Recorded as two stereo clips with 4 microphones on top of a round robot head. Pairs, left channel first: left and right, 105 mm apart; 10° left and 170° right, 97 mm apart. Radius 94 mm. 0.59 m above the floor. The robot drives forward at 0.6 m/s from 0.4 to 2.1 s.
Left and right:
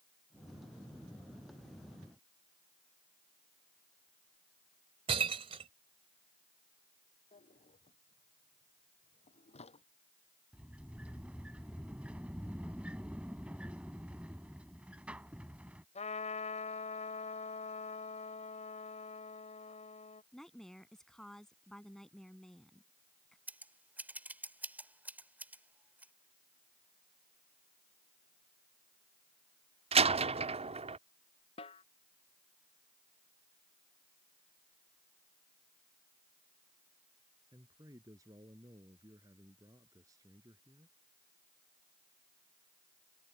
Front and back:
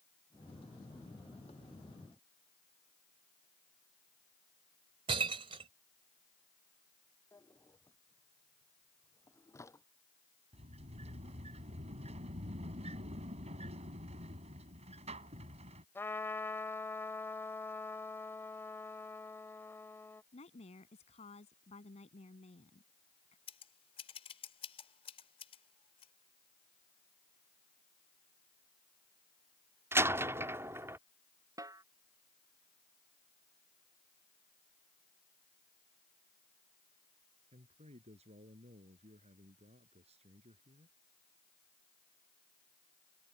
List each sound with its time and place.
5.1 s breaking glass: 135° right
7.3 s a drawer: 65° left
10.5 s a sliding door: 170° right
15.9 s a trumpet: 75° left
20.3 s a woman speaking: 5° left
23.5 s scissors: 15° right
29.9 s a door slam: 105° right
31.6 s a snare drum: 135° left
37.5 s a man speaking: 155° right